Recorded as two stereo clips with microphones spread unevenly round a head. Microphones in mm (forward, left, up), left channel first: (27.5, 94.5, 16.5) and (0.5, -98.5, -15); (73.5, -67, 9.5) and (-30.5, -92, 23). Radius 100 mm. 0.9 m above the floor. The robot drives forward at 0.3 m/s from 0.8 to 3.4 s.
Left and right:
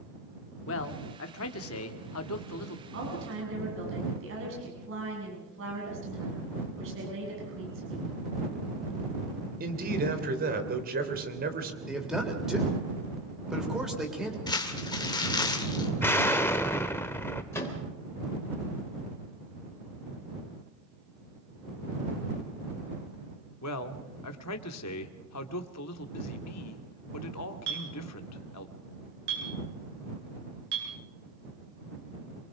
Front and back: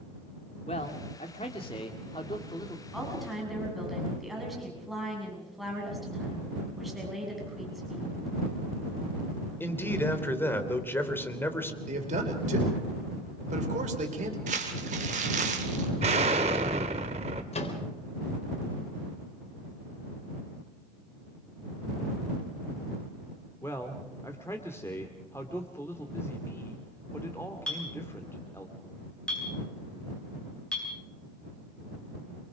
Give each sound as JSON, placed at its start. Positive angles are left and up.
{"t": 0.7, "sound": "a man speaking", "azimuth_deg": 60, "distance_m": 1.9}
{"t": 2.9, "sound": "a woman speaking", "azimuth_deg": -75, "distance_m": 7.0}
{"t": 9.6, "sound": "a man speaking", "azimuth_deg": -55, "distance_m": 3.0}
{"t": 11.9, "sound": "a man speaking", "azimuth_deg": 175, "distance_m": 3.5}
{"t": 14.5, "sound": "crumpling", "azimuth_deg": 155, "distance_m": 2.0}
{"t": 16.0, "sound": "an explosion", "azimuth_deg": 155, "distance_m": 1.0}
{"t": 17.5, "sound": "a microwave", "azimuth_deg": 5, "distance_m": 4.0}
{"t": 23.6, "sound": "a man speaking", "azimuth_deg": 90, "distance_m": 2.0}
{"t": 27.7, "sound": "a clink", "azimuth_deg": -65, "distance_m": 8.0}